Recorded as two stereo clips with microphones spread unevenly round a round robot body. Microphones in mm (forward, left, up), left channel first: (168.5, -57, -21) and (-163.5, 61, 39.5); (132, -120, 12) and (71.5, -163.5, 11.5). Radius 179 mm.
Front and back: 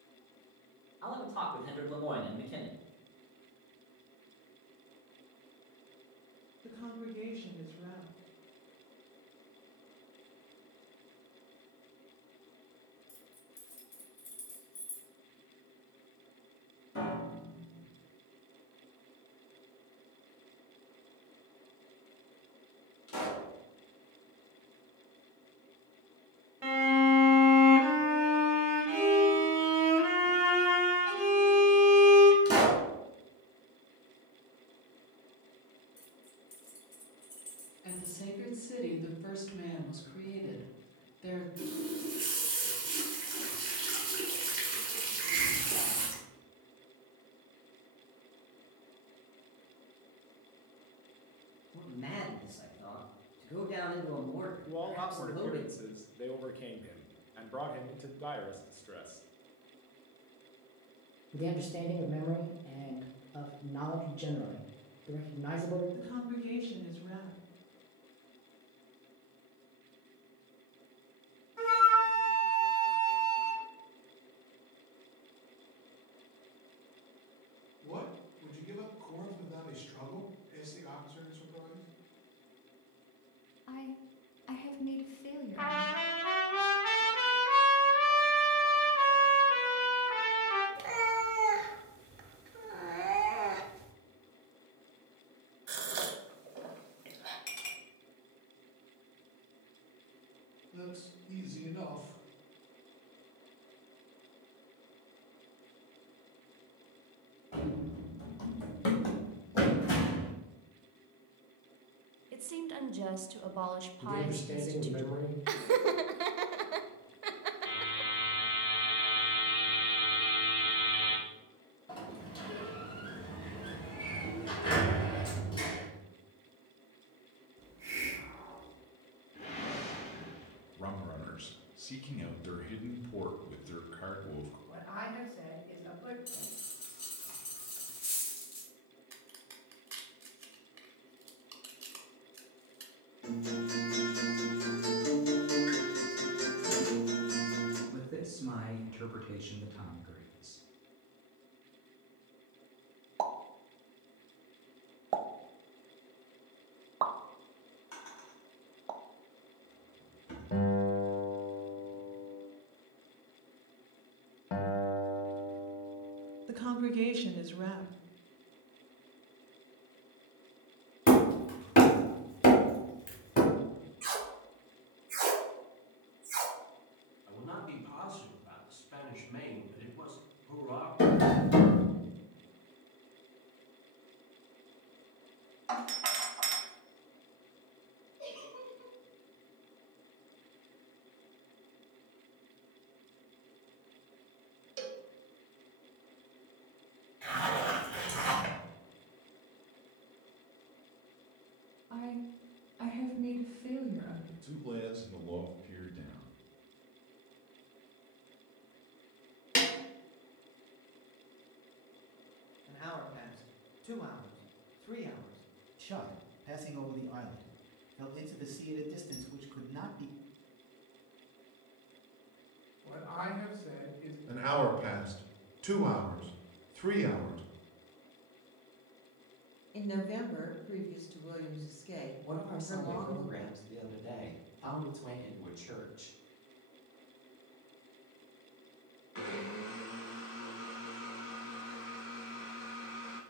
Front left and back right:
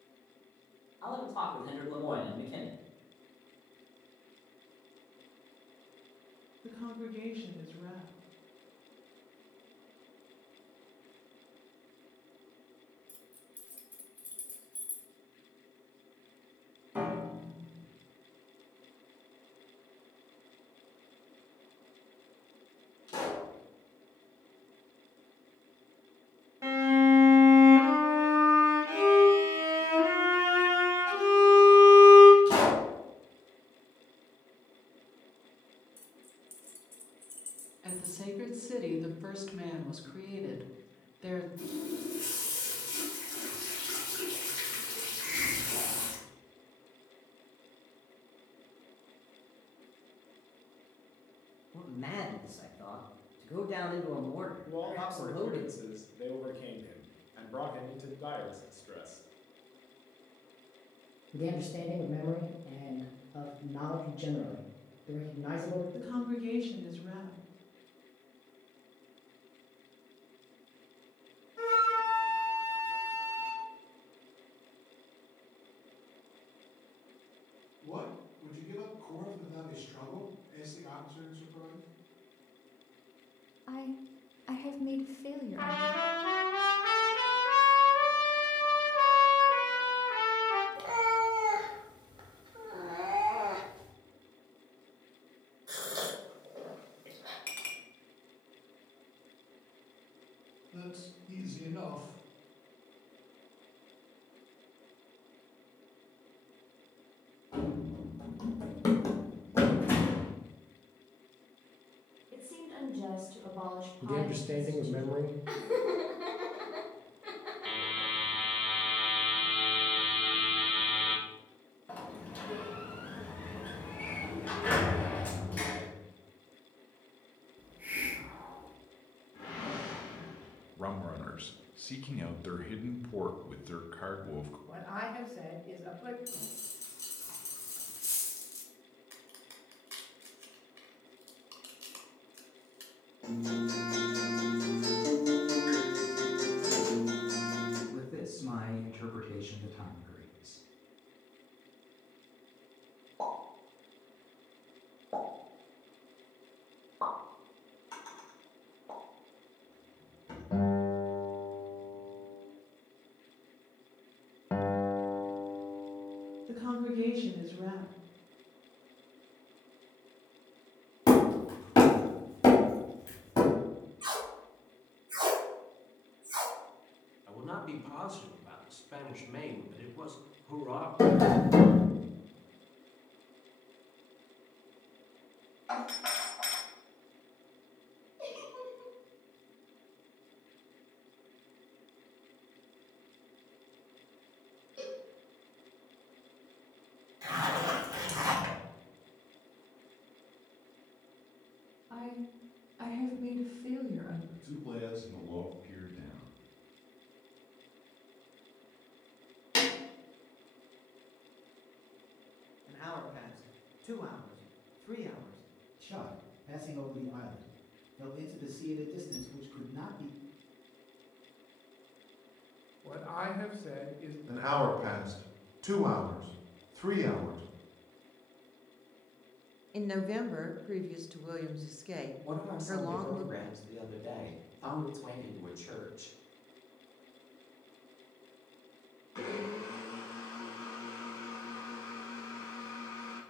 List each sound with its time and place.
1.0 s a man speaking: 35° left, 2 m
6.6 s a woman speaking: 105° right, 0.7 m
13.1 s keys jangling: 70° right, 1.1 m
16.9 s a piano: 80° right, 1.7 m
23.1 s a pop: 15° left, 1.6 m
26.6 s a violin: 130° right, 0.7 m
32.5 s a pop: 80° left, 1.3 m
36.0 s keys jangling: 85° right, 1.0 m
37.8 s a woman speaking: 70° right, 1.3 m
41.6 s a running tap: 85° left, 1.1 m
45.2 s a hiss: straight behind, 0.5 m
51.7 s a man speaking: 10° left, 0.6 m
54.7 s a man speaking: 50° left, 0.5 m
61.3 s a man speaking: 50° left, 0.6 m
65.9 s a woman speaking: 60° right, 2 m
71.6 s a flute: 60° left, 2 m
77.8 s a man speaking: 35° left, 1.5 m
83.7 s a woman speaking: 15° right, 0.6 m
85.6 s a trumpet: 30° left, 1.0 m
90.8 s a cat meowing: 135° right, 0.5 m
95.7 s a gasp: 155° right, 1.0 m
97.5 s a clink: 30° right, 1.5 m
100.7 s a man speaking: 75° right, 1.5 m
107.5 s running footsteps: 55° left, 1.7 m; by 110.3 s 30° right, 2.5 m
112.3 s a woman speaking: 155° left, 0.5 m
114.0 s a man speaking: 90° right, 0.6 m
115.5 s laughter: 140° left, 0.5 m
117.7 s a buzzer: 55° right, 1.9 m
121.9 s a sliding door: straight ahead, 0.8 m
127.6 s a hiss: 105° right, 0.6 m
129.3 s a whoosh: 55° left, 0.5 m
130.8 s a man speaking: 20° right, 0.6 m
134.7 s a man speaking: 45° right, 1.6 m
136.3 s a dropped coin: 5° right, 1.6 m
139.1 s a crack: 140° right, 0.6 m
143.2 s a guitar: 20° left, 1.8 m
147.9 s a man speaking: 95° left, 1.1 m
153.2 s a pop: 145° left, 0.6 m
157.9 s a drawer: 20° left, 1.8 m
160.5 s a guitar: 50° left, 0.9 m
164.5 s a guitar: 30° right, 0.6 m
166.5 s a woman speaking: 170° right, 0.6 m
171.1 s hammering: 50° left, 1.2 m
174.0 s tape being pulled: 135° right, 0.6 m
177.3 s a man speaking: 55° right, 1.7 m
181.0 s tapping: 15° left, 1.1 m
185.7 s a doorbell: 135° left, 0.9 m
188.2 s a giggle: 75° right, 2 m
194.8 s a cowbell: 175° left, 0.6 m
197.2 s a zipper: 105° right, 1.4 m
201.9 s a woman speaking: 120° right, 1.4 m
204.3 s a man speaking: 80° left, 0.6 m
209.6 s a snare drum: 50° left, 1.4 m
212.7 s a man speaking: 35° left, 0.8 m
215.8 s a man speaking: 170° left, 0.7 m
219.1 s a squeak: 20° right, 1.5 m
222.8 s a man speaking: 30° right, 1.1 m
224.3 s a man speaking: 130° right, 0.8 m
229.7 s a woman speaking: 70° right, 0.7 m
232.2 s a woman speaking: 15° right, 2.0 m
239.2 s a blender: 35° left, 1.0 m